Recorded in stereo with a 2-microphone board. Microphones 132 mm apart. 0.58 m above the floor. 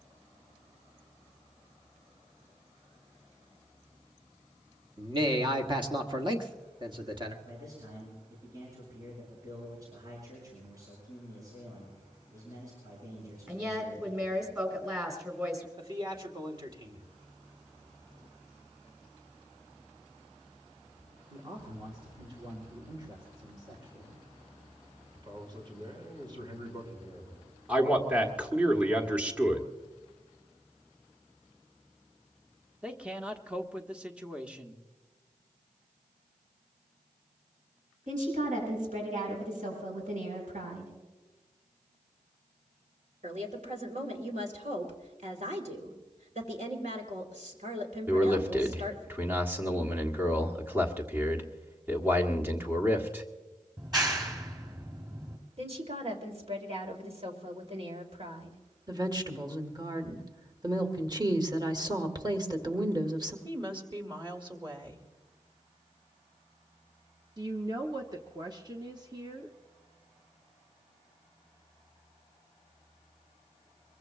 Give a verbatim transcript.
May I pass not for length? Answered the tenor. By this time, it began to appear that the bill which the high churchmen were so keenly assailing was meant by dangers. And yet, when Mary spoke at last, her voice... A theatrical entertainment. He often wants to preach one who interests him sexually. Follow such a man as Sir Henry Buckingham. I want that clearly understood. They cannot cope with the situation. Then she got up and spread it out over the sofa with an air of pride. Early at the present moment, you must hope, as I do, that the enigmatical Scarlet Pimpernel... They were lifted. Start... Between us and the woman and girl, a cleft appeared. It widened into a rift. Then she got up and spread it out over the sofa with an air of pride. The vegetables in the garden, the milk and cheese that I saw placed at the windows of some... He must be miles away. Do you know what the question is here?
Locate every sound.
5.0 s a man speaking: 35° right (ahead or behind), 1.3 m
7.5 s a man speaking: 25° right (ahead or behind), 6.5 m
13.5 s a woman speaking: 25° right (ahead or behind), 3.5 m
15.8 s a man speaking: 35° right (ahead or behind), 1.8 m
21.3 s a man speaking: 40° right (ahead or behind), 2.5 m
25.1 s a man speaking: 35° right (ahead or behind), 4.5 m
27.7 s a man speaking: 10° right (ahead or behind), 1.4 m
32.8 s a man speaking: 10° right (ahead or behind), 1.1 m
38.1 s a woman speaking: 80° right, 7.5 m
43.2 s a woman speaking: 65° right (ahead or behind), 2.5 m
48.1 s a man speaking: 15° right (ahead or behind), 1.5 m
53.8 s a clap: 35° right (ahead or behind), 3.5 m
55.6 s a woman speaking: 50° right (ahead or behind), 2 m
58.9 s a woman speaking: 30° right (ahead or behind), 1.5 m
63.5 s a woman speaking: 35° right (ahead or behind), 1.8 m
67.4 s a woman speaking: 30° right (ahead or behind), 0.9 m